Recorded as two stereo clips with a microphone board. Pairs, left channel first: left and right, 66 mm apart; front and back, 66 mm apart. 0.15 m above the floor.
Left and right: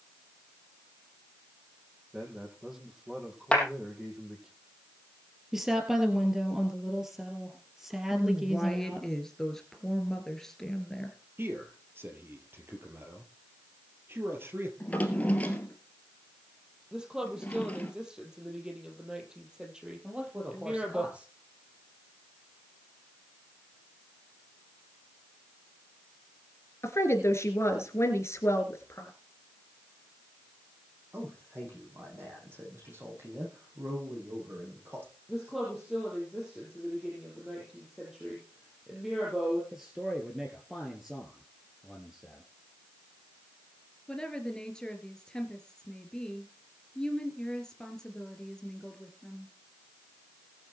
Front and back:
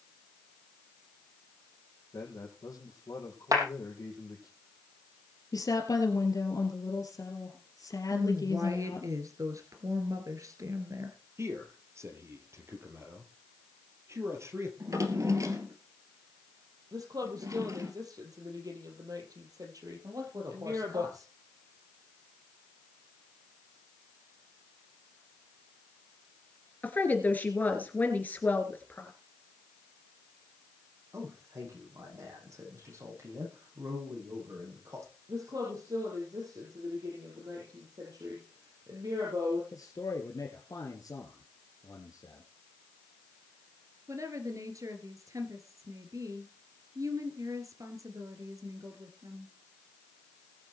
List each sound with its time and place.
2.1 s a man speaking: 10° right, 5 m
3.5 s a clap: 165° left, 4.5 m
5.5 s a woman speaking: 5° right, 2.5 m
8.1 s a woman speaking: 170° left, 2.0 m
11.4 s a man speaking: 140° right, 3 m
14.8 s a drawer: 155° left, 1.9 m
16.9 s a woman speaking: 165° right, 3.5 m
20.0 s a man speaking: 160° right, 5 m
26.8 s a woman speaking: 60° left, 2.5 m
31.1 s a man speaking: 140° right, 7.5 m
35.3 s a woman speaking: 175° right, 5 m
39.7 s a man speaking: 10° right, 2.5 m
44.1 s a woman speaking: 170° left, 2.5 m